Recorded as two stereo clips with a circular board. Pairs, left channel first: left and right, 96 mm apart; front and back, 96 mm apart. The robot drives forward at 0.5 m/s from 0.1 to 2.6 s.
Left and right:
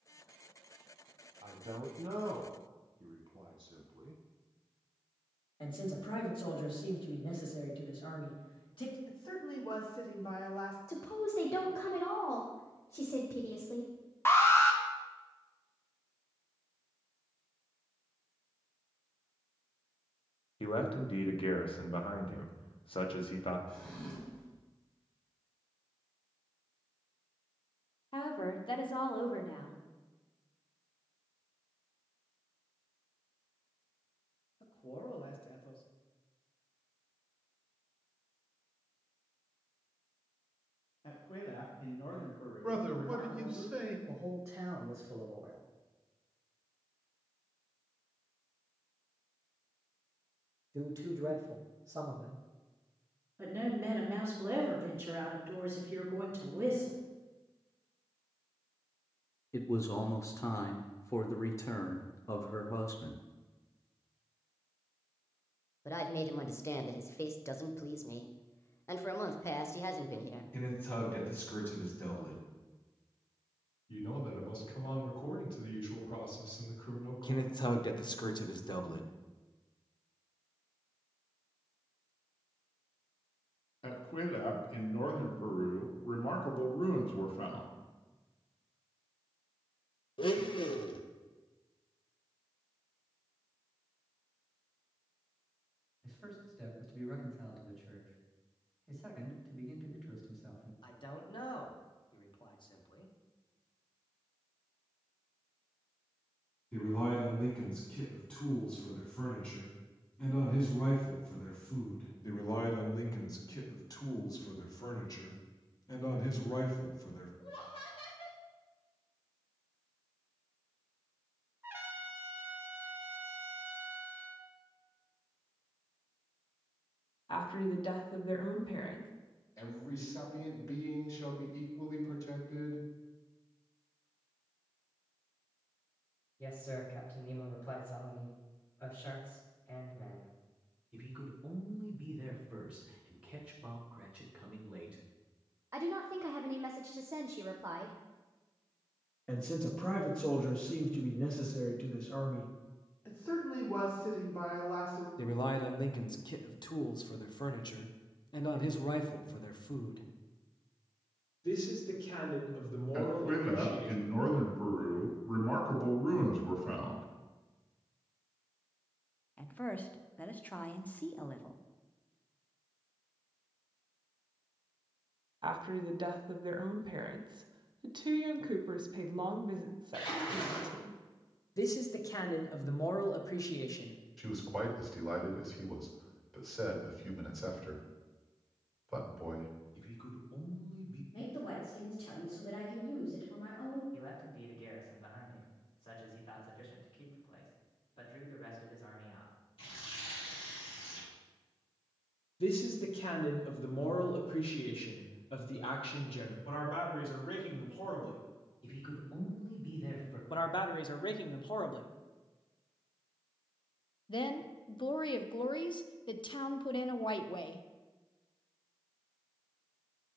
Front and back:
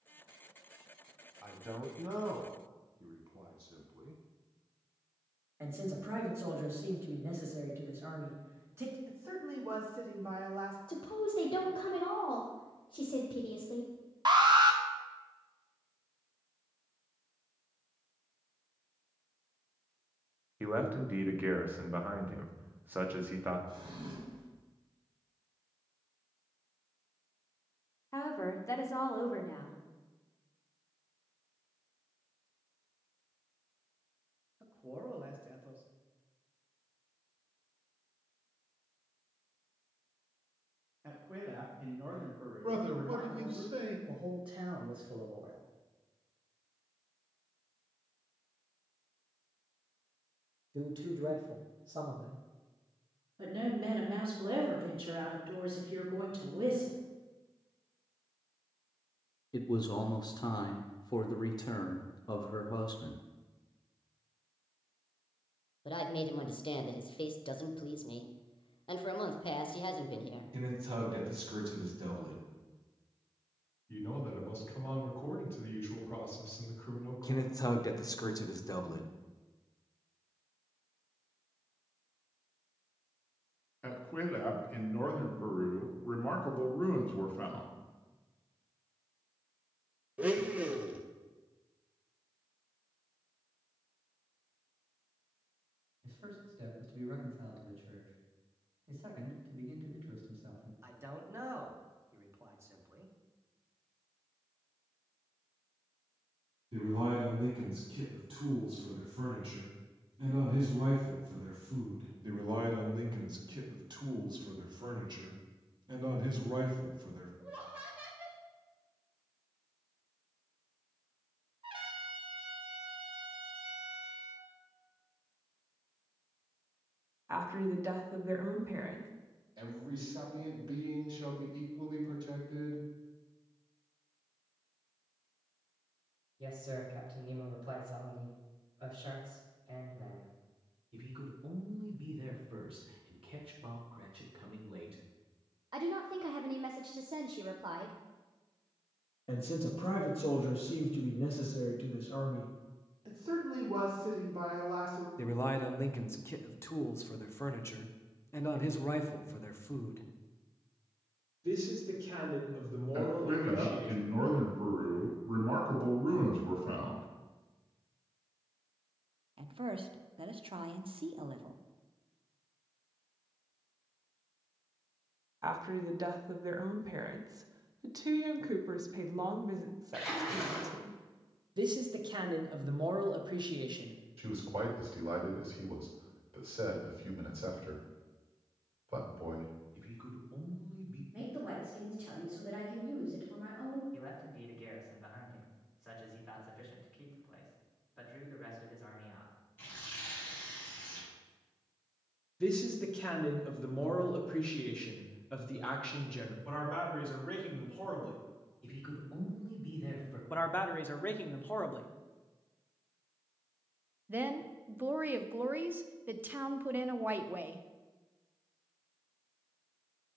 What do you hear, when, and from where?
1.4 s a man speaking: 100° right, 0.7 m; by 4.2 s 135° right, 1.0 m
5.6 s a man speaking: 115° left, 2 m
9.1 s a woman speaking: 120° left, 3 m
10.9 s a woman speaking: 30° left, 0.9 m
14.2 s an alarm: 150° left, 0.9 m
20.6 s a man speaking: 110° left, 0.9 m
23.7 s a drawer: 165° left, 2 m
28.1 s a woman speaking: 60° left, 0.9 m
34.6 s a man speaking: 110° left, 1.2 m
41.0 s a man speaking: 115° left, 1.1 m
42.6 s a man speaking: 170° right, 1.3 m
44.1 s a man speaking: 150° right, 0.9 m
50.7 s a man speaking: 140° right, 2 m
53.4 s a woman speaking: 155° right, 2 m
59.5 s a man speaking: 35° left, 0.5 m
65.8 s a woman speaking: 25° left, 0.7 m
70.5 s a man speaking: 155° left, 2 m
73.9 s a man speaking: 65° left, 2.5 m
77.2 s a man speaking: 50° left, 0.7 m
83.8 s a man speaking: 75° left, 1.4 m
90.2 s a blender: 105° left, 0.6 m
96.0 s a man speaking: straight behind, 2.5 m
100.8 s a man speaking: 120° left, 1.2 m
106.7 s a man speaking: 165° left, 3.5 m
112.2 s a man speaking: 140° left, 1.5 m
117.4 s laughter: 105° left, 2.5 m
121.6 s a trumpet: 160° right, 0.9 m
127.3 s a woman speaking: 120° left, 1.1 m
129.6 s a man speaking: 145° left, 3 m
136.4 s a man speaking: 155° left, 3.5 m
140.9 s a man speaking: 170° right, 1.1 m
145.7 s a woman speaking: 145° right, 0.5 m
149.3 s a man speaking: 15° left, 1.7 m
153.1 s a woman speaking: 155° left, 3 m
155.2 s a man speaking: 60° left, 0.7 m
161.4 s a man speaking: 130° left, 3.5 m
162.9 s a man speaking: straight behind, 2.5 m
169.4 s a woman speaking: 160° left, 0.6 m
175.4 s a woman speaking: 130° right, 0.6 m
179.9 s a splash: 95° left, 3 m
181.6 s a man speaking: 140° left, 0.7 m
184.2 s a man speaking: straight behind, 2.5 m
189.7 s a man speaking: 110° left, 2.5 m
191.1 s a woman speaking: 105° left, 2.5 m
193.9 s a man speaking: 95° left, 3.5 m
199.6 s tearing paper: 70° left, 1.9 m
202.4 s a man speaking: 80° left, 0.9 m
206.4 s a man speaking: 80° left, 3 m
208.6 s a man speaking: 85° left, 2 m
210.3 s a man speaking: 70° left, 0.6 m
214.1 s a woman speaking: 110° left, 0.5 m